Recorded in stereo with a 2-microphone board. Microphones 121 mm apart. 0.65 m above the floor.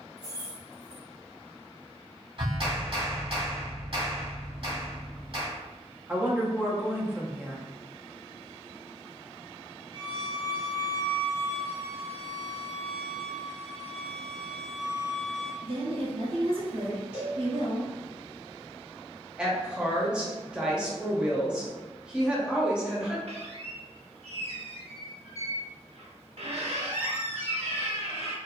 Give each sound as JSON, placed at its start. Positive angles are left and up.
{"t": 0.2, "sound": "keys jangling", "side_deg": 25, "distance_m": 1.2}
{"t": 2.4, "sound": "a clap", "side_deg": -50, "distance_m": 1.8}
{"t": 6.1, "sound": "a woman speaking", "side_deg": -15, "distance_m": 0.5}
{"t": 9.9, "sound": "a violin", "side_deg": -50, "distance_m": 0.8}
{"t": 15.6, "sound": "a woman speaking", "side_deg": -50, "distance_m": 0.8}
{"t": 17.1, "sound": "a cowbell", "side_deg": -10, "distance_m": 1.8}
{"t": 19.4, "sound": "a woman speaking", "side_deg": -10, "distance_m": 0.7}
{"t": 23.3, "sound": "a squeak", "side_deg": -60, "distance_m": 0.7}